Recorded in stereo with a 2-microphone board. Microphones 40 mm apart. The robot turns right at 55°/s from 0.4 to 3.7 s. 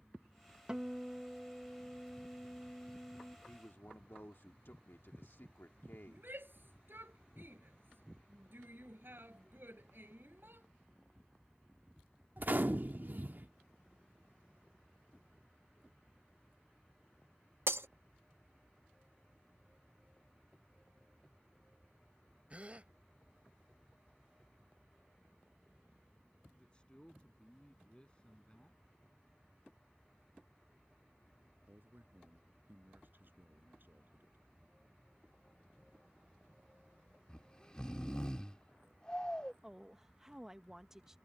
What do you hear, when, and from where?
0.7 s a guitar: 30° right; by 3.4 s 120° left
3.5 s a man speaking: 80° left; by 6.3 s 75° left (ahead or behind)
6.1 s a shout: 60° right (ahead or behind)
12.4 s a gunshot: 50° right (ahead or behind)
17.7 s breaking glass: 80° right
22.5 s a gasp: 30° right (ahead or behind)
26.6 s a man speaking: 30° left (ahead or behind)
31.7 s a man speaking: 55° right (ahead or behind)
37.3 s snoring: 20° left (ahead or behind)
39.6 s a woman speaking: 10° right (ahead or behind)